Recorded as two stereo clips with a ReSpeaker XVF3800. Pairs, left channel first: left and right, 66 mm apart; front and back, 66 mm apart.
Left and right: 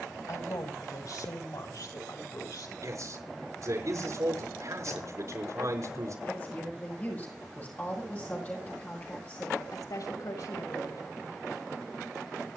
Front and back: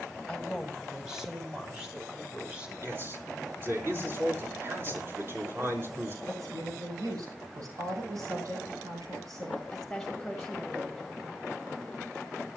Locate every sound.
0.3 s a man speaking: 90° left, 2.5 m; by 2.7 s 105° left, 4 m
2.8 s a man speaking: 130° right, 5 m
6.3 s a woman speaking: 155° left, 9.5 m
9.7 s a woman speaking: 85° left, 3 m